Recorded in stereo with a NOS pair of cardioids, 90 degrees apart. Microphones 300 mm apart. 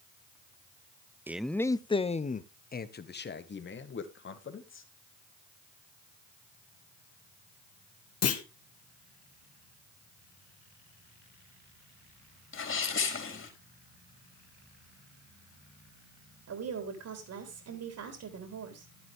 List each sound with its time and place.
1.3 s a man speaking: 5° right, 0.6 m; by 4.8 s 40° left, 2.5 m
8.2 s a clunk: 55° left, 1.7 m
12.5 s a sneeze: 40° left, 4.5 m
16.5 s a woman speaking: 60° right, 3.5 m